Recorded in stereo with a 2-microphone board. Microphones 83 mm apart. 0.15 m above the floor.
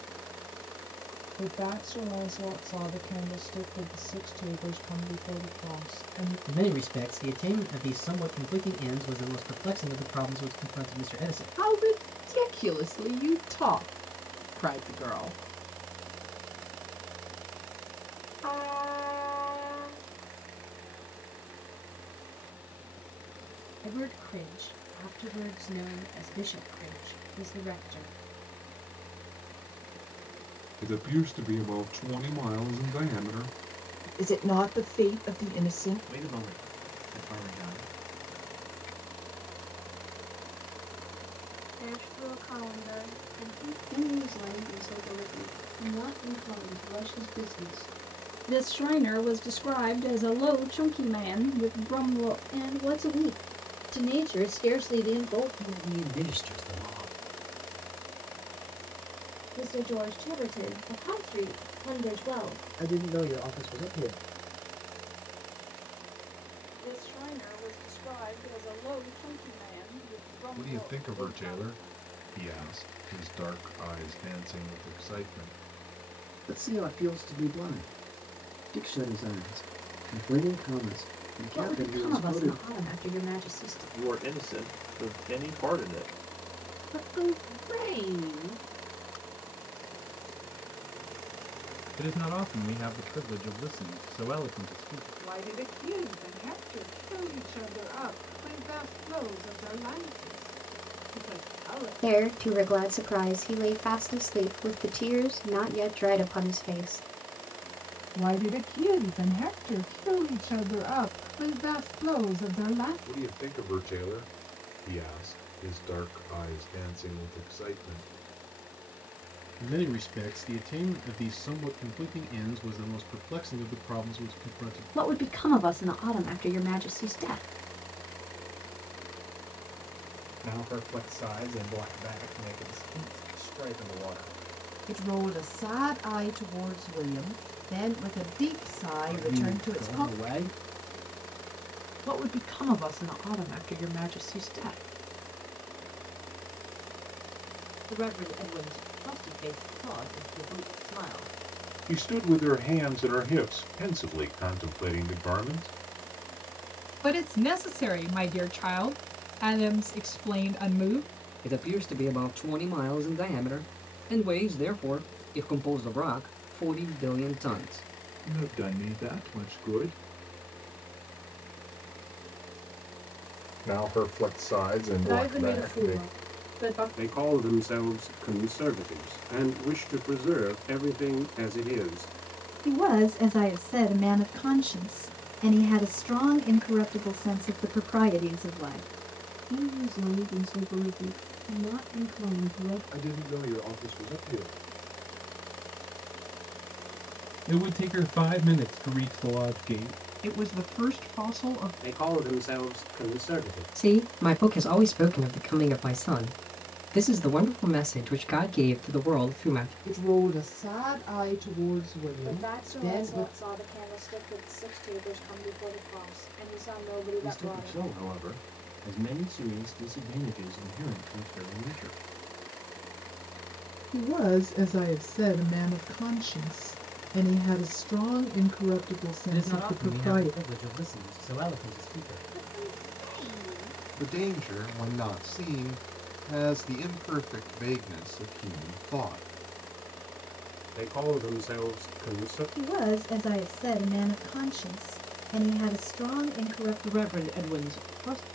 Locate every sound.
1.4 s a woman speaking: 60° left (ahead or behind), 2 m
6.5 s a man speaking: 25° left (ahead or behind), 1.4 m
11.6 s a woman speaking: 40° left (ahead or behind), 2 m
18.4 s a trumpet: 25° left (ahead or behind), 2.0 m
23.8 s a woman speaking: 45° left (ahead or behind), 2 m
30.8 s a man speaking: 30° right (ahead or behind), 1.5 m
34.2 s a woman speaking: 40° left (ahead or behind), 2 m
36.1 s a man speaking: 25° right (ahead or behind), 1.5 m
41.8 s a woman speaking: 30° left (ahead or behind), 1.3 m
43.9 s a woman speaking: 15° left (ahead or behind), 1.7 m
48.5 s a woman speaking: 50° left (ahead or behind), 1.7 m
52.5 s a woman speaking: 45° left (ahead or behind), 2 m
55.6 s a woman speaking: 20° right (ahead or behind), 1.5 m
59.6 s a woman speaking: 50° left (ahead or behind), 2 m
62.8 s a man speaking: 40° left (ahead or behind), 1.6 m
66.8 s a woman speaking: 35° left (ahead or behind), 2.5 m
70.6 s a man speaking: 10° right (ahead or behind), 1.1 m
76.5 s a man speaking: 20° right (ahead or behind), 1.2 m
81.5 s a woman speaking: 45° left (ahead or behind), 2.5 m
83.9 s a man speaking: 20° right (ahead or behind), 1.2 m
86.9 s a woman speaking: 45° left (ahead or behind), 2 m
92.0 s a man speaking: 20° left (ahead or behind), 1.4 m
95.2 s a woman speaking: 30° right (ahead or behind), 1.4 m
102.0 s a woman speaking: 15° left (ahead or behind), 1.2 m
108.2 s a woman speaking: 45° left (ahead or behind), 2.5 m
113.1 s a man speaking: 40° left (ahead or behind), 2 m
119.6 s a man speaking: 5° left (ahead or behind), 1.1 m
125.0 s a woman speaking: 20° left (ahead or behind), 1.2 m
130.4 s a man speaking: 30° right (ahead or behind), 1.4 m
134.9 s a woman speaking: 5° right (ahead or behind), 1.3 m
139.1 s a man speaking: 10° left (ahead or behind), 1.0 m
142.1 s a woman speaking: centre (ahead or behind), 1.1 m
147.9 s a woman speaking: 25° left (ahead or behind), 1.1 m
151.9 s a man speaking: 35° left (ahead or behind), 1.8 m
157.0 s a woman speaking: 10° left (ahead or behind), 1.2 m
161.4 s a man speaking: 15° left (ahead or behind), 1.1 m
168.2 s a man speaking: 30° right (ahead or behind), 1.3 m
173.7 s a man speaking: 40° left (ahead or behind), 2 m
175.0 s a woman speaking: 35° right (ahead or behind), 1.3 m
177.0 s a man speaking: 30° right (ahead or behind), 1.1 m
182.7 s a woman speaking: 20° right (ahead or behind), 1.1 m
189.5 s a woman speaking: 25° right (ahead or behind), 1.9 m
192.9 s a man speaking: 40° left (ahead or behind), 2.0 m
197.5 s a man speaking: 25° left (ahead or behind), 1.8 m
200.2 s a woman speaking: centre (ahead or behind), 1.3 m
201.8 s a man speaking: 30° left (ahead or behind), 2 m
203.8 s a man speaking: 5° left (ahead or behind), 1.1 m
209.8 s a woman speaking: 50° left (ahead or behind), 2 m
212.2 s a woman speaking: 40° left (ahead or behind), 1.9 m
217.2 s a man speaking: 20° right (ahead or behind), 1.1 m
223.9 s a woman speaking: 55° left (ahead or behind), 2 m
229.3 s a man speaking: 45° left (ahead or behind), 2.5 m
232.3 s a woman speaking: 40° left (ahead or behind), 2.5 m
234.0 s a man speaking: 15° left (ahead or behind), 1.2 m
240.8 s a man speaking: 30° right (ahead or behind), 1.3 m
242.6 s a woman speaking: 45° left (ahead or behind), 1.5 m
246.8 s a woman speaking: 10° right (ahead or behind), 1.1 m